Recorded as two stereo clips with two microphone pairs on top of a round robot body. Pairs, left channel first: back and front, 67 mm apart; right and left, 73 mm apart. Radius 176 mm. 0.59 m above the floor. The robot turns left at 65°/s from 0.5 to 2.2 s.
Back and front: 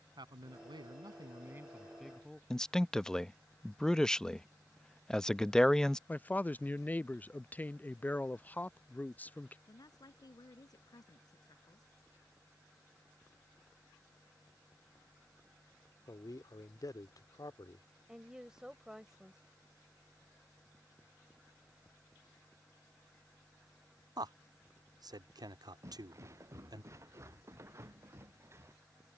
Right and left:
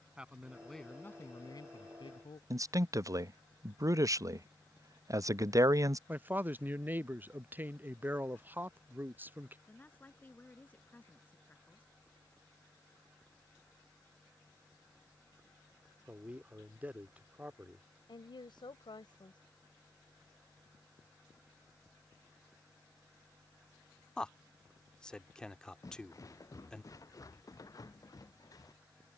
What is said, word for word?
Half a minute later, nothing remained but a big hole. Instinctively, brutishly, as the Guderians... My father's near neighbors obtained a barrel of hop roots from... Then that's likely where it is at present, said Freckles. Well, we are indebted to property. And you, so priceless. Ah, said Kennicott too, and...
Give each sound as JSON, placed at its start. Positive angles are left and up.
{"t": 0.2, "sound": "a man speaking", "azimuth_deg": 10}
{"t": 2.5, "sound": "a man speaking", "azimuth_deg": 110}
{"t": 6.1, "sound": "a woman speaking", "azimuth_deg": 140}
{"t": 9.7, "sound": "a woman speaking", "azimuth_deg": -160}
{"t": 16.1, "sound": "a man speaking", "azimuth_deg": 160}
{"t": 18.1, "sound": "a woman speaking", "azimuth_deg": -85}
{"t": 24.2, "sound": "a man speaking", "azimuth_deg": -15}
{"t": 25.8, "sound": "footsteps", "azimuth_deg": -45}